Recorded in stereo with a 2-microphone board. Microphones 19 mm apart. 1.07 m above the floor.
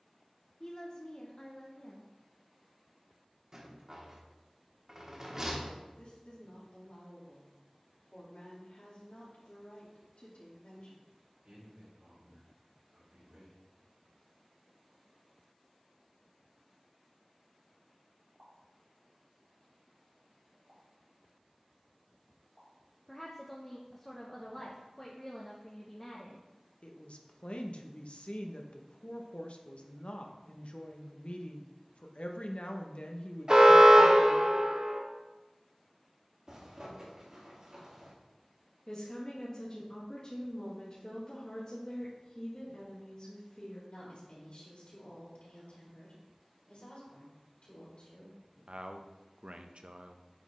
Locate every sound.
0.6 s a woman speaking: 45° left (ahead or behind), 0.8 m
3.5 s a rattle: 30° right (ahead or behind), 1.2 m
6.0 s a woman speaking: 80° left, 2 m
11.4 s a man speaking: 75° right (ahead or behind), 3 m
18.4 s a pop: 65° right (ahead or behind), 2.5 m
23.1 s a woman speaking: 10° left (ahead or behind), 0.8 m
26.8 s a woman speaking: 75° left (ahead or behind), 0.7 m
33.5 s an alarm: 35° right (ahead or behind), 0.9 m
36.5 s a zipper: 45° right (ahead or behind), 2 m
38.9 s a woman speaking: 35° left (ahead or behind), 1.8 m
43.9 s a woman speaking: 65° left (ahead or behind), 3.5 m
48.7 s a man speaking: 55° right (ahead or behind), 0.6 m